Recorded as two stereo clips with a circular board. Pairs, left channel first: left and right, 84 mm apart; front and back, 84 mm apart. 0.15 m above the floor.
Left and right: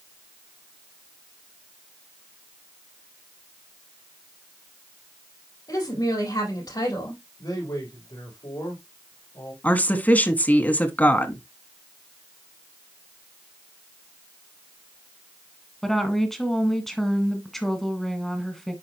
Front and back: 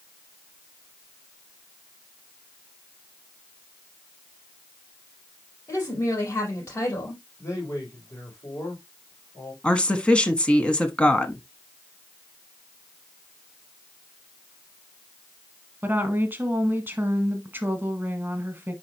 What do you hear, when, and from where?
5.7 s a woman speaking: 50° left, 6.5 m
7.4 s a man speaking: 50° left, 6.5 m
9.6 s a woman speaking: 55° left, 1.1 m
15.8 s a woman speaking: 170° left, 1.5 m